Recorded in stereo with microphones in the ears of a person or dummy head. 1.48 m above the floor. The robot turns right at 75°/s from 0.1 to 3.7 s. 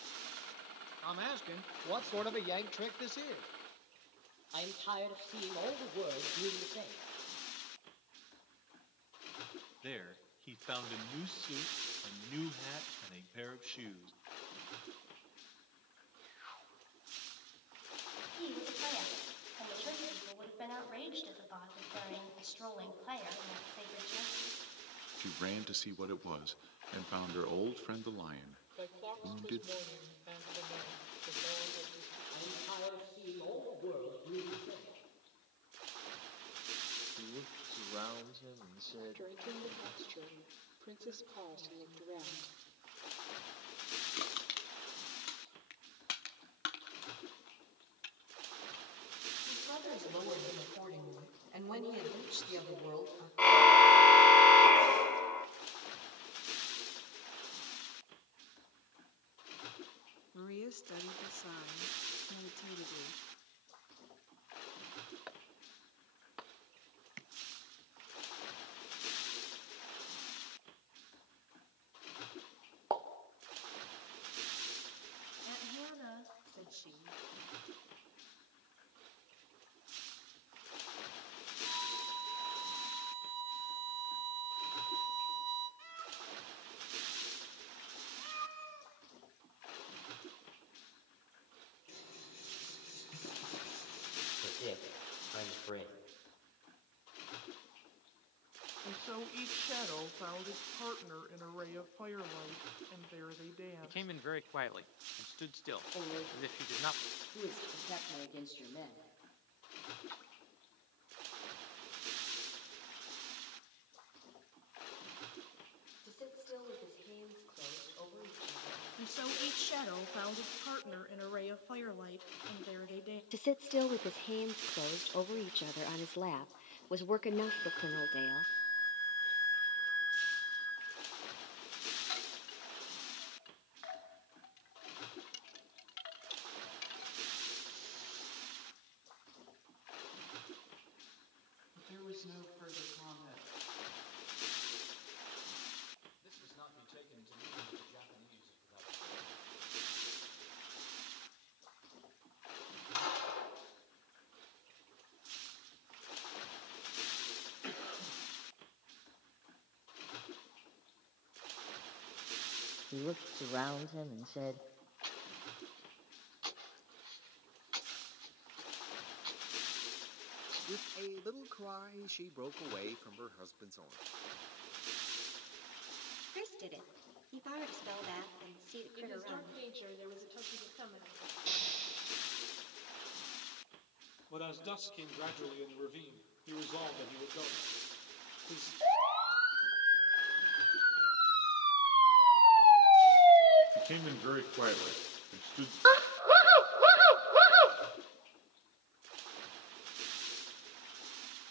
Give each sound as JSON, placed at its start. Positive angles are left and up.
{"t": 1.0, "sound": "a man speaking", "azimuth_deg": -95, "distance_m": 1.2}
{"t": 4.5, "sound": "a man speaking", "side_deg": -30, "distance_m": 1.9}
{"t": 9.8, "sound": "a man speaking", "side_deg": -5, "distance_m": 1.5}
{"t": 16.2, "sound": "a whoosh", "side_deg": 5, "distance_m": 3.0}
{"t": 18.4, "sound": "a woman speaking", "side_deg": 0, "distance_m": 8.0}
{"t": 25.2, "sound": "a man speaking", "side_deg": -75, "distance_m": 1.1}
{"t": 28.8, "sound": "a woman speaking", "side_deg": -35, "distance_m": 5.0}
{"t": 32.3, "sound": "a man speaking", "side_deg": 45, "distance_m": 6.5}
{"t": 37.2, "sound": "a man speaking", "side_deg": -20, "distance_m": 1.7}
{"t": 39.0, "sound": "a woman speaking", "side_deg": -35, "distance_m": 4.5}
{"t": 44.1, "sound": "crushing", "side_deg": 60, "distance_m": 1.5}
{"t": 49.5, "sound": "a woman speaking", "side_deg": -55, "distance_m": 8.5}
{"t": 53.4, "sound": "a car horn", "side_deg": 10, "distance_m": 3.0}
{"t": 60.3, "sound": "a woman speaking", "side_deg": 85, "distance_m": 1.0}
{"t": 65.3, "sound": "chopping", "side_deg": -5, "distance_m": 1.0}
{"t": 67.2, "sound": "tapping", "side_deg": -45, "distance_m": 0.5}
{"t": 72.9, "sound": "a pop", "side_deg": -20, "distance_m": 1.5}
{"t": 75.5, "sound": "a woman speaking", "side_deg": -80, "distance_m": 3.5}
{"t": 81.7, "sound": "a violin", "side_deg": -75, "distance_m": 2.5}
{"t": 85.8, "sound": "a cat meowing", "side_deg": -75, "distance_m": 4.0}
{"t": 91.9, "sound": "scissors", "side_deg": 40, "distance_m": 9.0}
{"t": 94.4, "sound": "a man speaking", "side_deg": 25, "distance_m": 4.0}
{"t": 98.8, "sound": "a woman speaking", "side_deg": -5, "distance_m": 1.5}
{"t": 103.8, "sound": "a man speaking", "side_deg": 65, "distance_m": 0.6}
{"t": 105.9, "sound": "a woman speaking", "side_deg": 20, "distance_m": 3.0}
{"t": 110.1, "sound": "a splash", "side_deg": 15, "distance_m": 1.4}
{"t": 116.0, "sound": "a woman speaking", "side_deg": 15, "distance_m": 6.5}
{"t": 119.0, "sound": "a woman speaking", "side_deg": 90, "distance_m": 2.0}
{"t": 123.3, "sound": "a woman speaking", "side_deg": 40, "distance_m": 0.9}
{"t": 127.5, "sound": "a flute", "side_deg": 10, "distance_m": 2.0}
{"t": 132.1, "sound": "a chime", "side_deg": 60, "distance_m": 3.5}
{"t": 137.7, "sound": "a hiss", "side_deg": -40, "distance_m": 3.5}
{"t": 141.8, "sound": "a woman speaking", "side_deg": 5, "distance_m": 9.5}
{"t": 146.2, "sound": "a man speaking", "side_deg": 25, "distance_m": 5.0}
{"t": 152.9, "sound": "a gunshot", "side_deg": 65, "distance_m": 4.0}
{"t": 157.6, "sound": "a cough", "side_deg": 10, "distance_m": 6.0}
{"t": 162.9, "sound": "a man speaking", "side_deg": 0, "distance_m": 0.8}
{"t": 165.0, "sound": "breathing", "side_deg": -25, "distance_m": 4.0}
{"t": 170.7, "sound": "a man speaking", "side_deg": -15, "distance_m": 0.5}
{"t": 176.3, "sound": "a woman speaking", "side_deg": -50, "distance_m": 3.5}
{"t": 179.0, "sound": "a woman speaking", "side_deg": -25, "distance_m": 4.0}
{"t": 181.5, "sound": "frying", "side_deg": -40, "distance_m": 3.0}
{"t": 184.3, "sound": "a man speaking", "side_deg": 35, "distance_m": 3.0}
{"t": 188.8, "sound": "a siren", "side_deg": -20, "distance_m": 5.5}
{"t": 193.8, "sound": "a man speaking", "side_deg": -55, "distance_m": 2.0}
{"t": 195.8, "sound": "a scream", "side_deg": -15, "distance_m": 1.1}